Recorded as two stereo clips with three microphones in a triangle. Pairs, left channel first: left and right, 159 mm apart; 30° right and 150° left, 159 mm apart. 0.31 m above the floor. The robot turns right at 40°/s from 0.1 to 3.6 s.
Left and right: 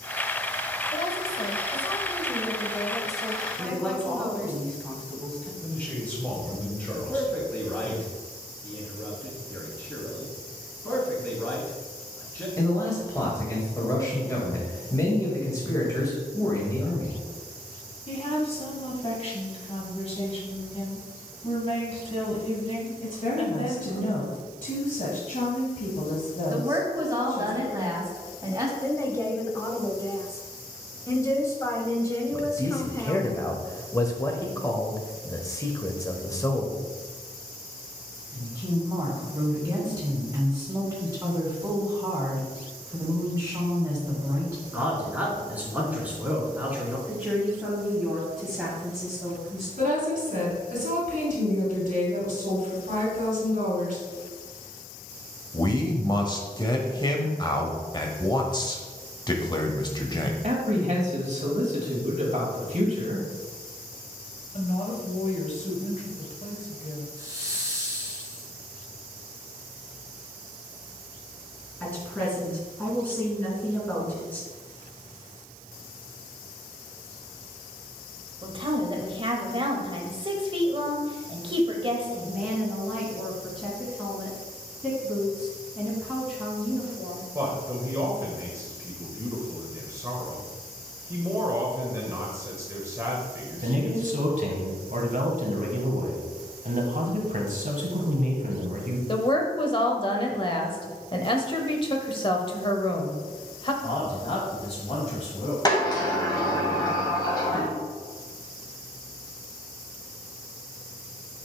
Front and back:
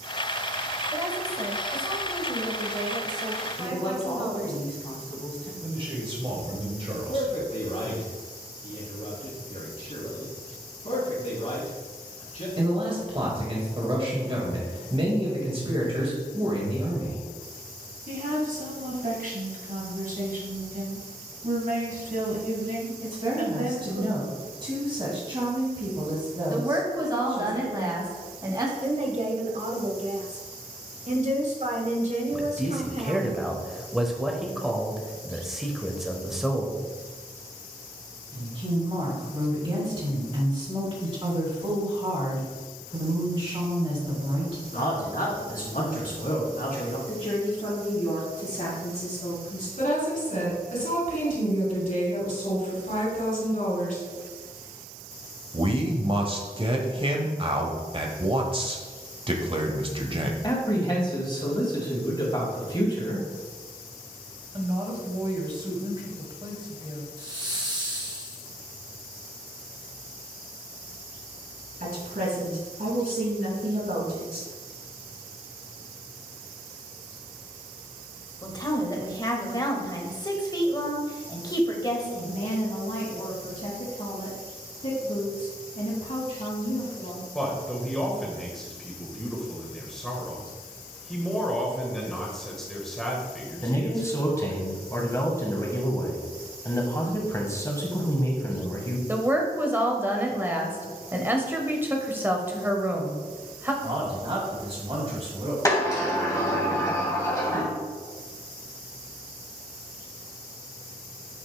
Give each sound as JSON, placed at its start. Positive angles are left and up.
{"t": 0.9, "sound": "a woman speaking", "azimuth_deg": 95, "distance_m": 1.0}
{"t": 3.6, "sound": "a man speaking", "azimuth_deg": 5, "distance_m": 1.9}
{"t": 5.6, "sound": "a man speaking", "azimuth_deg": 160, "distance_m": 1.5}
{"t": 7.1, "sound": "a man speaking", "azimuth_deg": 15, "distance_m": 3.0}
{"t": 12.6, "sound": "a man speaking", "azimuth_deg": 140, "distance_m": 1.8}
{"t": 18.1, "sound": "a woman speaking", "azimuth_deg": 135, "distance_m": 2.5}
{"t": 23.0, "sound": "a woman speaking", "azimuth_deg": 100, "distance_m": 1.4}
{"t": 26.5, "sound": "a woman speaking", "azimuth_deg": -150, "distance_m": 2.5}
{"t": 28.8, "sound": "a woman speaking", "azimuth_deg": 155, "distance_m": 1.4}
{"t": 32.3, "sound": "a man speaking", "azimuth_deg": 65, "distance_m": 1.0}
{"t": 38.3, "sound": "a woman speaking", "azimuth_deg": -160, "distance_m": 3.0}
{"t": 44.7, "sound": "a man speaking", "azimuth_deg": -10, "distance_m": 2.5}
{"t": 47.1, "sound": "a woman speaking", "azimuth_deg": -5, "distance_m": 2.0}
{"t": 49.8, "sound": "a woman speaking", "azimuth_deg": -55, "distance_m": 3.5}
{"t": 55.5, "sound": "a man speaking", "azimuth_deg": 130, "distance_m": 1.0}
{"t": 60.4, "sound": "a man speaking", "azimuth_deg": -80, "distance_m": 2.5}
{"t": 64.5, "sound": "a woman speaking", "azimuth_deg": 100, "distance_m": 1.6}
{"t": 67.2, "sound": "a hiss", "azimuth_deg": -155, "distance_m": 1.7}
{"t": 71.8, "sound": "a woman speaking", "azimuth_deg": 170, "distance_m": 3.5}
{"t": 78.4, "sound": "a woman speaking", "azimuth_deg": -75, "distance_m": 1.2}
{"t": 82.2, "sound": "a woman speaking", "azimuth_deg": 10, "distance_m": 3.0}
{"t": 87.3, "sound": "a man speaking", "azimuth_deg": -110, "distance_m": 1.5}
{"t": 93.6, "sound": "a man speaking", "azimuth_deg": -100, "distance_m": 1.5}
{"t": 99.1, "sound": "a woman speaking", "azimuth_deg": 85, "distance_m": 1.1}
{"t": 103.8, "sound": "a man speaking", "azimuth_deg": 115, "distance_m": 2.5}
{"t": 105.7, "sound": "a sliding door", "azimuth_deg": 35, "distance_m": 2.0}